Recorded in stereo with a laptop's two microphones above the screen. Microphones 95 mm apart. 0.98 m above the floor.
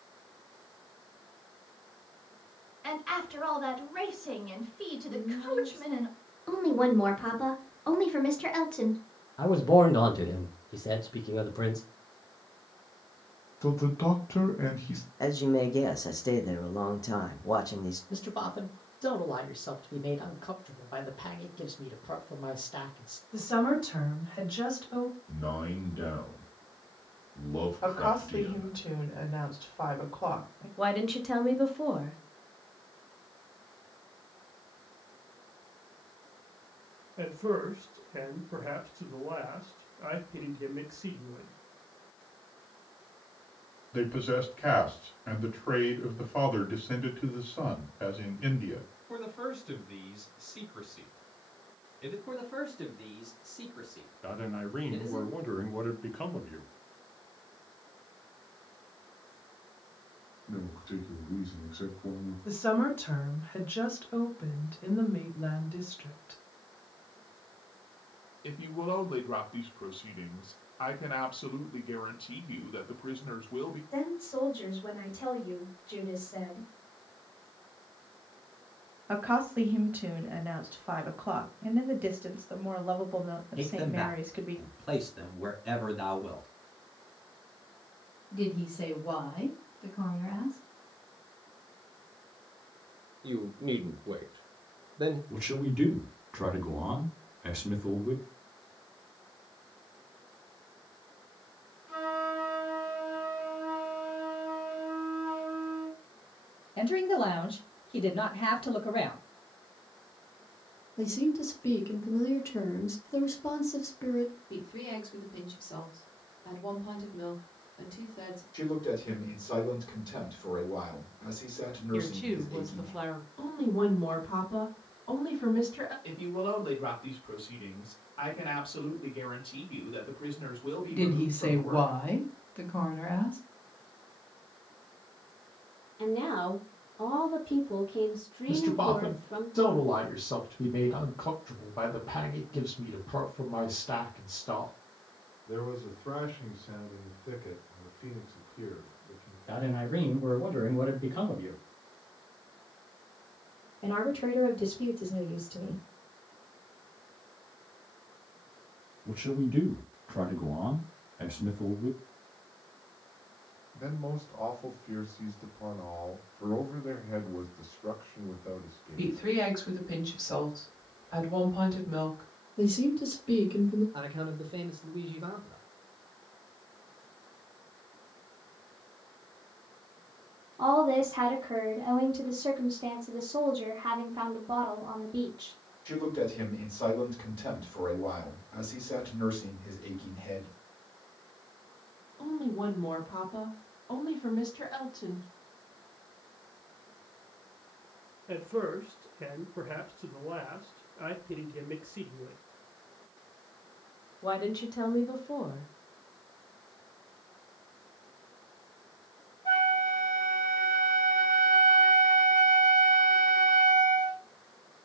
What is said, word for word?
And after all that racing and feed to the coachman and... Only one more, Papa. Only for Mister Elton. I was born onto him, he said, speaking of the prince. So the doctor and his... As you may guess, I stayed there a long time, watching these... Mister Boffin, don't allow yourself to be made uncomfortable by the pang it gives me to part from my stockings. The summer term had just opened. Nine down. Lovecraftian. A costly hymn tune announced five o'clock. Why didn't you tell me before? At first, and perhaps to the last, I pitied him exceedingly. They possessed castes, and the trade of the father descended to the son, as in India. For the first of these, secrecy. It is for the first of these, secrecy. Dot and Irene were wondering what had become of you. No particular reason except one. The summer term had just opened in the Maitland district. If you will only drop these proceedings, I can absolutely guarantee you that the prisoners will be... Send soldiers when I tell you, Judas said. A costly hymn tune announced five o'clock, and in the distance the more lovable note of Saint Mary's back. Could be... Place them wherever thou wilt. Did he say why? The coroner asked. You needn't wait. Then... What shall we do? Try to go on? Asked Smith Oldwood. Entering the lounge, he did not have to look around. They seemed to speak in familiar terms. The responsive spirit. Beat three eggs with a pinch of salt, add one pint of milk, and two-thirds. She looked at him in silent contempt for a while, as he sat nursing his... Here, too, was the flower. Only one more, Papa. Only for Mister E If you will only drop these proceedings, I can absolutely guarantee you that the prisoners will be... Did he say why? The coroner asked. And now, all the people came streaming Mister Boffin, from... don't allow yourself to be made uncomfortable by the pang it gives me to part from my stack and stall. There was a thrashing sound in the thicket, and the phoenix appeared. Dot and Irene were wondering what had become of you. An arbitrator of disputes is no use to me. What shall we do? Try to go on? Asked Smith Oldwood. Then most awful fear seized upon all, for over their head was destruction without escape. Beat three eggs with a pinch of salt, add one pint of milk. They seemed to speak in the... On account of the famous Luigi Vampa. All this had occurred owing to the circumstance of the soldier having found a bottle on the beach. She looked at him in silent contempt for a while, as he sat nursing his aching head. Only one more, Papa. Only for Mister Elton. At first, and perhaps to the last, I pitied him exceedingly. Why didn't you tell me before?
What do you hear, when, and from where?
2.8 s a woman speaking: centre (ahead or behind), 1.8 m
5.1 s a woman speaking: 65° left (ahead or behind), 1.1 m
6.5 s a woman speaking: 10° left (ahead or behind), 1.0 m
9.4 s a man speaking: 45° left (ahead or behind), 0.5 m
13.6 s a man speaking: 30° left (ahead or behind), 0.6 m
15.2 s a man speaking: 40° left (ahead or behind), 0.6 m
18.1 s a man speaking: 50° left (ahead or behind), 0.9 m
23.3 s a woman speaking: 50° left (ahead or behind), 2 m
25.3 s a man speaking: 40° left (ahead or behind), 1.0 m
27.8 s a woman speaking: 55° left (ahead or behind), 1.9 m
30.8 s a woman speaking: centre (ahead or behind), 0.5 m
37.2 s a man speaking: 35° right (ahead or behind), 0.8 m
43.9 s a man speaking: 15° left (ahead or behind), 1.8 m
49.1 s a man speaking: centre (ahead or behind), 1.9 m
52.3 s a man speaking: centre (ahead or behind), 1.5 m
54.2 s a man speaking: 5° left (ahead or behind), 0.7 m
60.5 s a man speaking: 45° left (ahead or behind), 1.2 m
62.5 s a woman speaking: 20° left (ahead or behind), 0.6 m
68.4 s a woman speaking: 65° left (ahead or behind), 0.6 m
73.9 s a woman speaking: 45° left (ahead or behind), 1.6 m
79.1 s a woman speaking: 20° right (ahead or behind), 0.9 m
83.6 s a man speaking: centre (ahead or behind), 1.9 m
88.3 s a woman speaking: 45° left (ahead or behind), 1.1 m
93.2 s a man speaking: 50° right (ahead or behind), 0.5 m
95.3 s a man speaking: centre (ahead or behind), 1.6 m
101.9 s a flute: 5° right (ahead or behind), 1.2 m
106.8 s a woman speaking: 70° left (ahead or behind), 0.7 m
111.0 s a woman speaking: 30° left (ahead or behind), 0.6 m
114.5 s a woman speaking: 55° left (ahead or behind), 1.8 m
118.5 s a man speaking: 50° left (ahead or behind), 1.4 m
121.9 s a woman speaking: centre (ahead or behind), 0.9 m
123.4 s a woman speaking: 50° left (ahead or behind), 2 m
126.0 s a woman speaking: 65° left (ahead or behind), 1.4 m
130.9 s a woman speaking: 20° left (ahead or behind), 0.8 m
136.0 s a woman speaking: 70° left (ahead or behind), 1.2 m
138.5 s a man speaking: 40° left (ahead or behind), 0.7 m
145.5 s a man speaking: 50° left (ahead or behind), 1.8 m
149.5 s a man speaking: 35° left (ahead or behind), 1.4 m
153.8 s a woman speaking: 75° left (ahead or behind), 1.3 m
159.1 s a man speaking: 15° right (ahead or behind), 0.9 m
163.7 s a man speaking: 30° left (ahead or behind), 1.5 m
169.0 s a woman speaking: 50° left (ahead or behind), 2 m
172.6 s a woman speaking: 80° left, 1.4 m
173.9 s a man speaking: 60° right (ahead or behind), 0.6 m
180.6 s a woman speaking: 50° right (ahead or behind), 0.5 m
185.8 s a man speaking: 45° left (ahead or behind), 1.5 m
192.2 s a woman speaking: 45° left (ahead or behind), 0.7 m
198.3 s a man speaking: 20° right (ahead or behind), 0.7 m
204.2 s a woman speaking: 45° left (ahead or behind), 0.5 m
209.4 s a flute: 40° left (ahead or behind), 1.2 m